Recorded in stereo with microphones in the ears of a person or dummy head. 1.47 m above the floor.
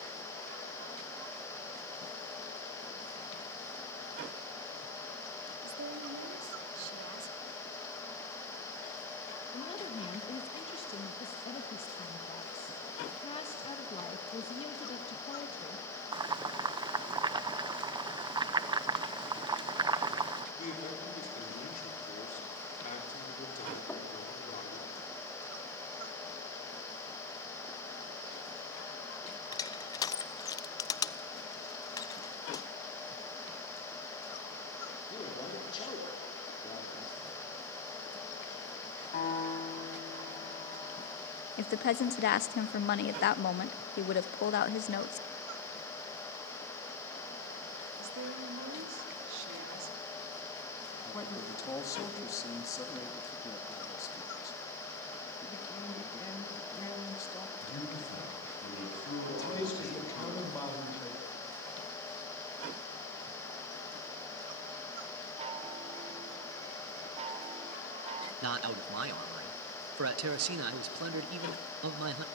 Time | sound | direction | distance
5.6 | a woman speaking | 60° right (ahead or behind) | 2.5 m
9.5 | a woman speaking | 35° left (ahead or behind) | 1.4 m
16.1 | boiling | 15° right (ahead or behind) | 0.6 m
20.6 | a man speaking | 50° left (ahead or behind) | 4.5 m
23.9 | knocking | centre (ahead or behind) | 3.5 m
29.5 | crushing | 25° left (ahead or behind) | 0.5 m
35.1 | a man speaking | 20° left (ahead or behind) | 3.5 m
39.1 | a piano | 40° left (ahead or behind) | 4.5 m
41.6 | a woman speaking | 60° left (ahead or behind) | 0.6 m
48.0 | a woman speaking | 85° right | 2.5 m
51.0 | a man speaking | 5° left (ahead or behind) | 2.5 m
57.6 | a man speaking | 85° left | 8.5 m
59.3 | a man speaking | 10° left (ahead or behind) | 6.5 m
65.4 | a chime | 25° right (ahead or behind) | 0.6 m
68.4 | a man speaking | 70° right (ahead or behind) | 1.2 m